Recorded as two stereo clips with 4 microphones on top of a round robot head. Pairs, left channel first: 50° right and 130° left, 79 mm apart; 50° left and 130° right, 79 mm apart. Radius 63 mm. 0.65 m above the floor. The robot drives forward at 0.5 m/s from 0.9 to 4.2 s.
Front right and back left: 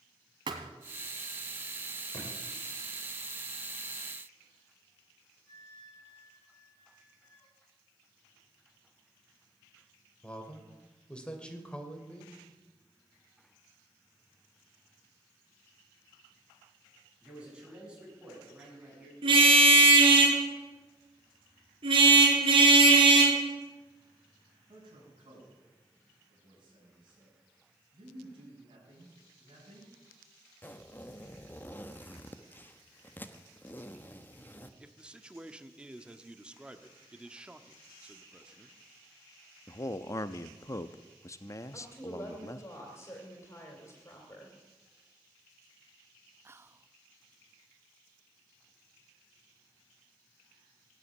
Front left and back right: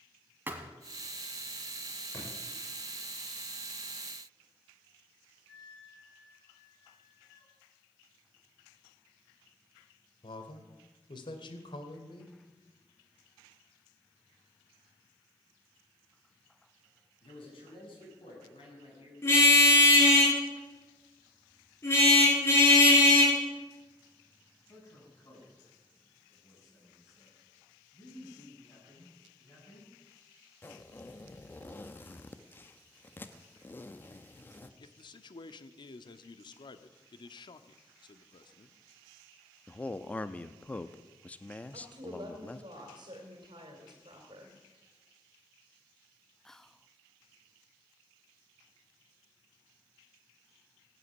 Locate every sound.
0.5 s a thud: 165° left, 1.6 m
2.1 s a drawer: 15° right, 8.5 m
5.5 s a flute: 5° left, 9 m
10.2 s a man speaking: 30° left, 2 m
17.2 s a man speaking: 50° left, 7 m
19.2 s a car horn: 110° left, 5 m
24.7 s a man speaking: 105° left, 6.5 m
30.6 s a zipper: straight ahead, 1.0 m
34.8 s a man speaking: 55° left, 1.1 m
39.7 s a man speaking: 15° right, 0.7 m
41.7 s a woman speaking: 105° right, 2.5 m
46.5 s whispering: 130° left, 0.6 m